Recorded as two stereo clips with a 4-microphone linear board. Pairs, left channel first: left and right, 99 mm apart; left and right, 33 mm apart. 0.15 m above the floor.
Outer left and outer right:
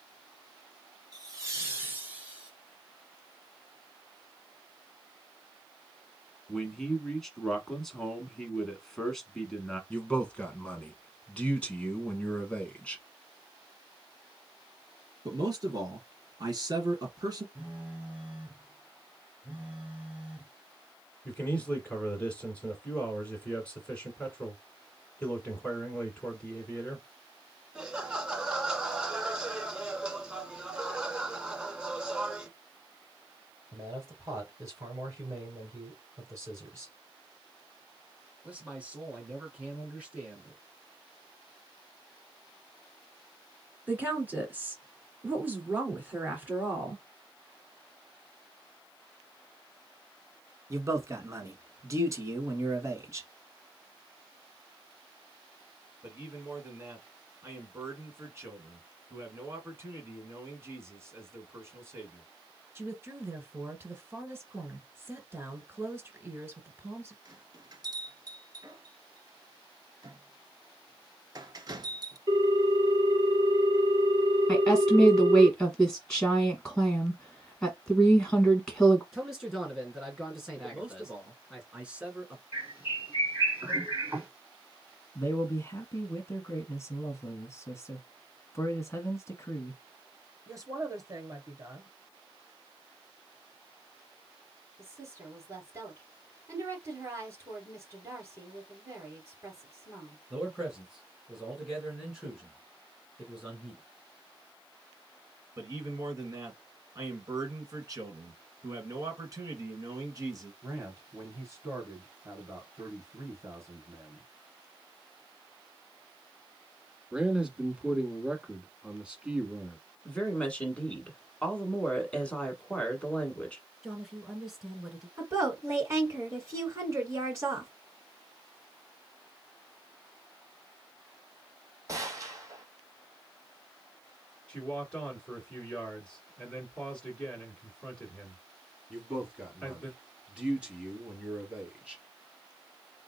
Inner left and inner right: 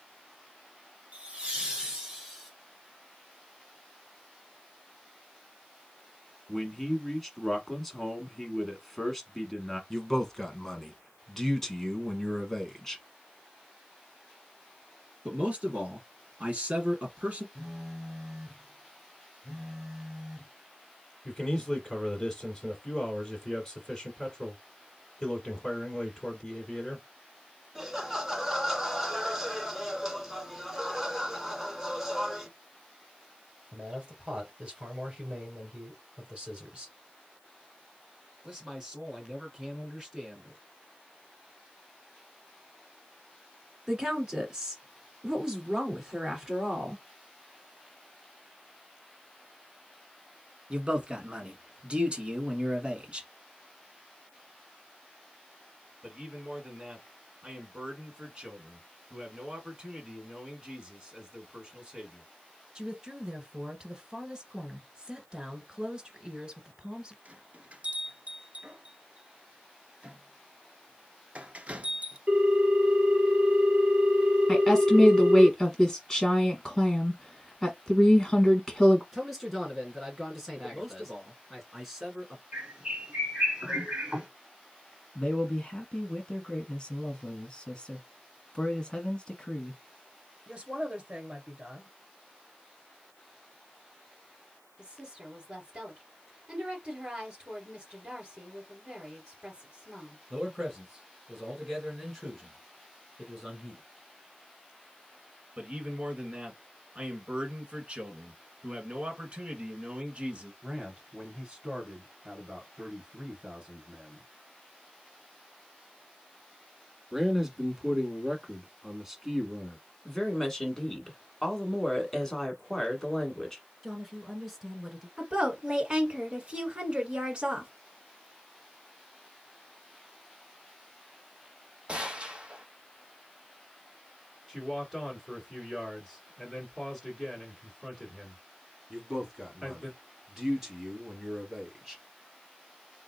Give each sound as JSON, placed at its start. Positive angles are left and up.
{"t": 1.1, "sound": "laughter", "side_deg": -40, "distance_m": 2.0}
{"t": 6.5, "sound": "a man speaking", "side_deg": 5, "distance_m": 1.1}
{"t": 9.9, "sound": "a man speaking", "side_deg": 15, "distance_m": 1.1}
{"t": 15.2, "sound": "a man speaking", "side_deg": -40, "distance_m": 2.5}
{"t": 17.6, "sound": "a phone buzzing", "side_deg": -15, "distance_m": 2.0}
{"t": 21.2, "sound": "a man speaking", "side_deg": 10, "distance_m": 1.5}
{"t": 27.8, "sound": "laughter", "side_deg": -10, "distance_m": 1.2}
{"t": 33.7, "sound": "a man speaking", "side_deg": -30, "distance_m": 3.0}
{"t": 38.4, "sound": "a man speaking", "side_deg": -15, "distance_m": 2.0}
{"t": 43.9, "sound": "a woman speaking", "side_deg": -20, "distance_m": 1.9}
{"t": 50.7, "sound": "a man speaking", "side_deg": -35, "distance_m": 1.2}
{"t": 56.0, "sound": "a man speaking", "side_deg": -30, "distance_m": 1.7}
{"t": 62.8, "sound": "a woman speaking", "side_deg": -25, "distance_m": 1.6}
{"t": 67.2, "sound": "a bell", "side_deg": -45, "distance_m": 0.9}
{"t": 72.3, "sound": "a ringtone", "side_deg": -35, "distance_m": 1.5}
{"t": 74.5, "sound": "a woman speaking", "side_deg": 10, "distance_m": 1.5}
{"t": 79.1, "sound": "a man speaking", "side_deg": -5, "distance_m": 2.5}
{"t": 80.6, "sound": "a man speaking", "side_deg": -10, "distance_m": 1.6}
{"t": 82.5, "sound": "a bird", "side_deg": -25, "distance_m": 1.5}
{"t": 85.2, "sound": "a man speaking", "side_deg": 30, "distance_m": 1.2}
{"t": 90.5, "sound": "a woman speaking", "side_deg": -35, "distance_m": 2.0}
{"t": 94.8, "sound": "a woman speaking", "side_deg": -30, "distance_m": 2.5}
{"t": 100.3, "sound": "a man speaking", "side_deg": -5, "distance_m": 1.7}
{"t": 105.6, "sound": "a man speaking", "side_deg": -40, "distance_m": 1.4}
{"t": 110.6, "sound": "a man speaking", "side_deg": -30, "distance_m": 2.5}
{"t": 117.1, "sound": "a man speaking", "side_deg": -10, "distance_m": 1.2}
{"t": 120.0, "sound": "a woman speaking", "side_deg": 10, "distance_m": 1.2}
{"t": 123.8, "sound": "a woman speaking", "side_deg": 0, "distance_m": 1.4}
{"t": 125.2, "sound": "a woman speaking", "side_deg": -30, "distance_m": 1.4}
{"t": 131.9, "sound": "a gunshot", "side_deg": -35, "distance_m": 0.9}
{"t": 134.5, "sound": "a man speaking", "side_deg": 10, "distance_m": 1.4}
{"t": 138.9, "sound": "a man speaking", "side_deg": -10, "distance_m": 2.5}